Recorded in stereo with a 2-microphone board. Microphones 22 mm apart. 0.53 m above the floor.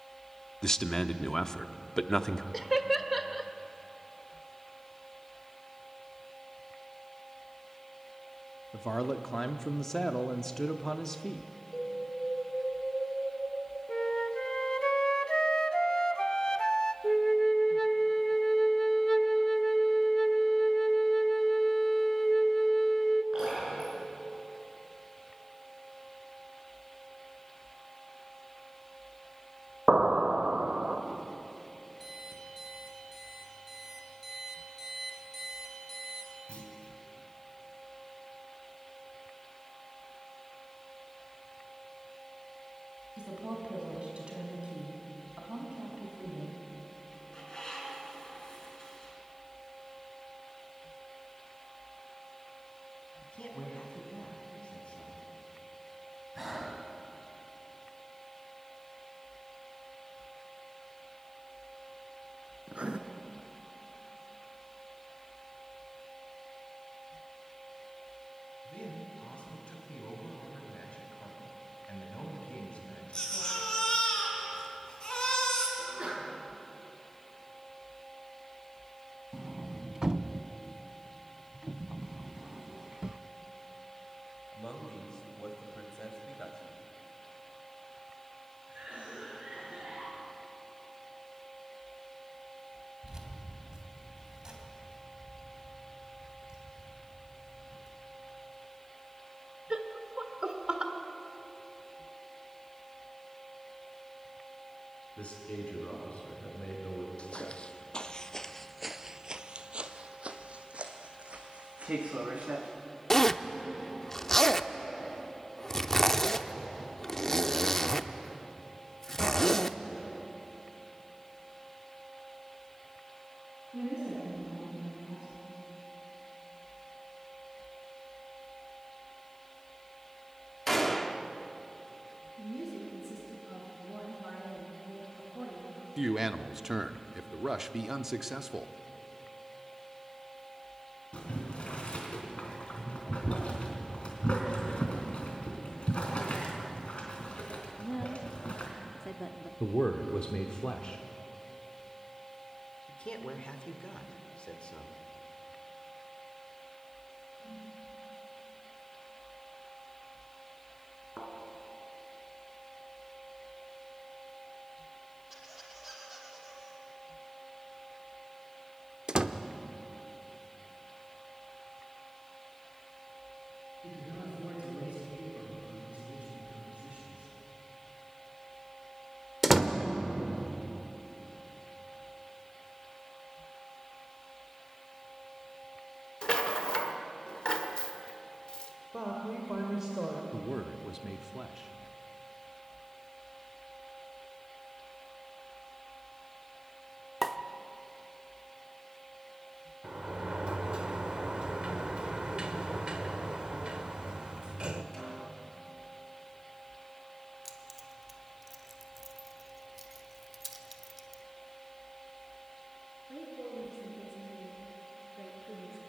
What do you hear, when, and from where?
0.6 s a man speaking: 25° left (ahead or behind), 0.7 m
2.5 s laughter: 5° left (ahead or behind), 1.2 m
8.7 s a man speaking: 20° left (ahead or behind), 0.7 m
11.7 s an alarm: 60° left (ahead or behind), 3.5 m
13.9 s a flute: 40° left (ahead or behind), 0.6 m
17.0 s a flute: 10° left (ahead or behind), 0.6 m
23.3 s dripping: 30° right (ahead or behind), 8 m
29.9 s an explosion: 50° right (ahead or behind), 0.8 m
32.0 s an alarm clock: 5° left (ahead or behind), 4 m
36.5 s a clunk: 55° left (ahead or behind), 3 m
43.2 s a woman speaking: 55° right (ahead or behind), 4.5 m
47.1 s a bird: 30° left (ahead or behind), 5.5 m
53.2 s a man speaking: 55° left (ahead or behind), 4 m
56.4 s breathing: 10° right (ahead or behind), 2.5 m
62.7 s writing: 65° right (ahead or behind), 1.3 m
68.7 s a man speaking: 70° left (ahead or behind), 3.5 m
73.1 s a baby crying: 40° left (ahead or behind), 4 m
75.8 s a sneeze: 55° right (ahead or behind), 5.5 m
79.3 s a sliding door: 35° right (ahead or behind), 0.6 m
84.5 s a man speaking: 25° left (ahead or behind), 2.5 m
88.7 s a cough: 55° right (ahead or behind), 7 m
93.0 s keys jangling: 30° right (ahead or behind), 2.5 m
99.7 s laughter: 45° right (ahead or behind), 2.0 m
105.2 s a man speaking: 75° left (ahead or behind), 5.5 m
107.2 s footsteps: 60° left (ahead or behind), 1.4 m; by 112.7 s 80° right, 3 m
113.1 s a zipper: 20° left (ahead or behind), 0.6 m
123.7 s a woman speaking: 30° right (ahead or behind), 6.5 m
130.7 s a gunshot: 10° left (ahead or behind), 0.9 m
132.4 s a woman speaking: 10° right (ahead or behind), 6 m
136.0 s a man speaking: 15° right (ahead or behind), 0.7 m
141.1 s boiling: 65° left (ahead or behind), 3 m
147.8 s a woman speaking: 15° left (ahead or behind), 0.6 m
149.6 s a man speaking: 45° left (ahead or behind), 1.0 m
152.9 s a man speaking: 55° left (ahead or behind), 1.5 m
157.4 s a whoosh: 20° right (ahead or behind), 9.5 m
161.2 s a thud: 35° right (ahead or behind), 3 m
165.3 s a squeak: 10° right (ahead or behind), 6 m
169.1 s a door slam: 40° right (ahead or behind), 0.7 m
173.8 s a man speaking: 65° right (ahead or behind), 7.5 m
179.4 s a door slam: 5° right (ahead or behind), 1.3 m
186.2 s a rattle: 45° left (ahead or behind), 1.6 m
188.9 s a woman speaking: 20° right (ahead or behind), 2 m
190.3 s a man speaking: 20° right (ahead or behind), 0.7 m
197.2 s a pop: centre (ahead or behind), 0.7 m
199.8 s a sliding door: 50° right (ahead or behind), 1.2 m
204.9 s a snare drum: 15° left (ahead or behind), 7.5 m
207.4 s keys jangling: centre (ahead or behind), 1.3 m
213.1 s a woman speaking: 5° right (ahead or behind), 6 m